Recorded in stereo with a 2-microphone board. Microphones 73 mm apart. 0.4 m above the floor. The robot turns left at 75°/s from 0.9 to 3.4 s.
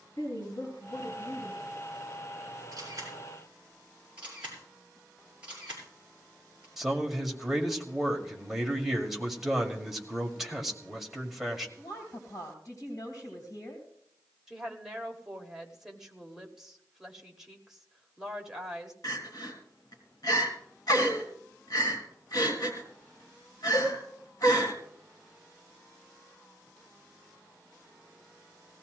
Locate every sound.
0.2 s a woman speaking: 60° left, 3.5 m; by 1.7 s straight ahead, 3.5 m
2.7 s a camera shutter: 65° right (ahead or behind), 7 m; by 6.7 s 15° right (ahead or behind), 7 m
6.8 s a man speaking: 5° right (ahead or behind), 1.7 m
11.8 s a woman speaking: 50° left (ahead or behind), 3 m
14.5 s a woman speaking: 5° right (ahead or behind), 1.6 m
19.0 s crying: 60° left (ahead or behind), 3 m
23.7 s a cowbell: 15° right (ahead or behind), 5 m